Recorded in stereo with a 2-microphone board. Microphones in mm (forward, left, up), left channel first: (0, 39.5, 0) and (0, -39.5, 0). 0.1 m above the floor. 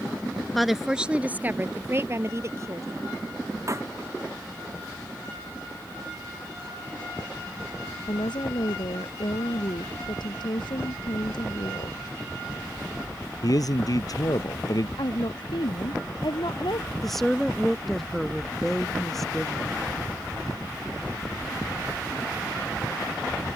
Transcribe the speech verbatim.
Father fortunately discovered the great remedy that cured him. And as I lay there, ill and weak, the temptation came to you. He is indeed terrible, but it... I have not seen him. I have not met him. The servant looked at her with vague misgiving.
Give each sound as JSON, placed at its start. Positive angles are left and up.
{"t": 0.6, "sound": "a woman speaking", "side_deg": 0}
{"t": 3.7, "sound": "a pop", "side_deg": -40}
{"t": 8.1, "sound": "a woman speaking", "side_deg": 75}
{"t": 13.4, "sound": "a man speaking", "side_deg": 55}
{"t": 15.0, "sound": "a woman speaking", "side_deg": 70}
{"t": 17.0, "sound": "a woman speaking", "side_deg": 0}